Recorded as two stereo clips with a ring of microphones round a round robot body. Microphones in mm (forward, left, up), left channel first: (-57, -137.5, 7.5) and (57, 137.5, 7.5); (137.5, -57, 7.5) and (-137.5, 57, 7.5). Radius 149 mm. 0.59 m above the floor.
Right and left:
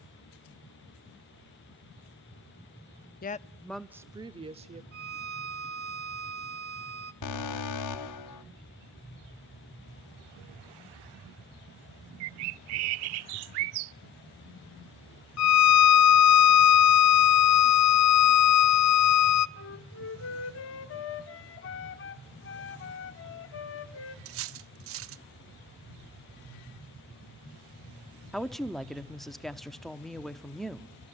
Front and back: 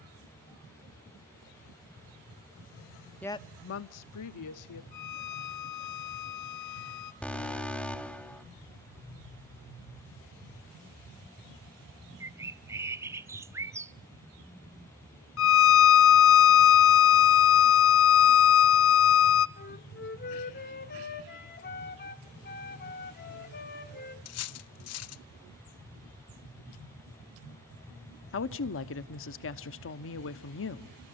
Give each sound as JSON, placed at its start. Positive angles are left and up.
{"t": 3.2, "sound": "a woman speaking", "azimuth_deg": -105, "distance_m": 0.6}
{"t": 4.9, "sound": "a violin", "azimuth_deg": 10, "distance_m": 1.3}
{"t": 7.2, "sound": "an alarm", "azimuth_deg": -110, "distance_m": 1.6}
{"t": 12.2, "sound": "a bird", "azimuth_deg": 75, "distance_m": 0.6}
{"t": 15.4, "sound": "a violin", "azimuth_deg": -70, "distance_m": 0.7}
{"t": 19.6, "sound": "a flute", "azimuth_deg": -75, "distance_m": 1.8}
{"t": 24.2, "sound": "cutlery clinking", "azimuth_deg": 20, "distance_m": 0.6}
{"t": 28.3, "sound": "a woman speaking", "azimuth_deg": -25, "distance_m": 1.0}